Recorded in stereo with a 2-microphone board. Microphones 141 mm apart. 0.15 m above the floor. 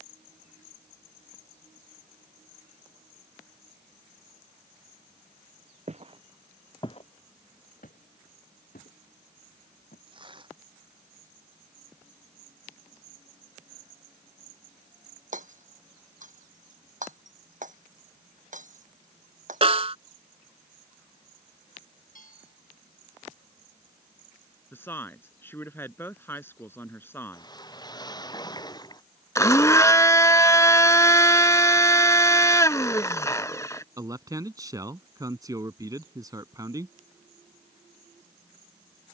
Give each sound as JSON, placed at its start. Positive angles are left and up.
{"t": 5.9, "sound": "footsteps", "side_deg": -55}
{"t": 10.1, "sound": "tearing paper", "side_deg": -35}
{"t": 15.3, "sound": "hammering", "side_deg": -65}
{"t": 19.6, "sound": "a snare drum", "side_deg": -45}
{"t": 22.1, "sound": "a bell", "side_deg": 75}
{"t": 24.7, "sound": "a woman speaking", "side_deg": 15}
{"t": 27.3, "sound": "a whoosh", "side_deg": 30}
{"t": 29.4, "sound": "a blender", "side_deg": 20}
{"t": 34.0, "sound": "a man speaking", "side_deg": -25}